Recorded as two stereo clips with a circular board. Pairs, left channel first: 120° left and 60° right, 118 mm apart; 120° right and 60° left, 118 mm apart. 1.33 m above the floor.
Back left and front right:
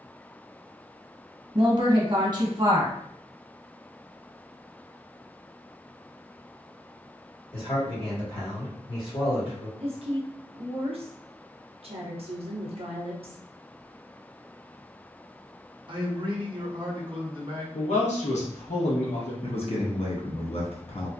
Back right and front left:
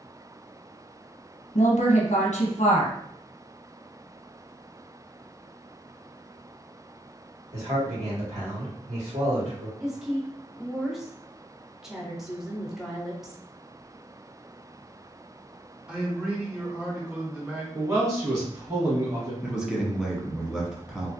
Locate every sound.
1.6 s a woman speaking: 110° right, 1.0 m
7.5 s a man speaking: 80° left, 1.8 m
9.8 s a woman speaking: 25° right, 0.8 m
15.9 s a man speaking: 20° right, 1.0 m
17.7 s a man speaking: 120° left, 1.4 m
19.4 s a man speaking: 145° left, 0.9 m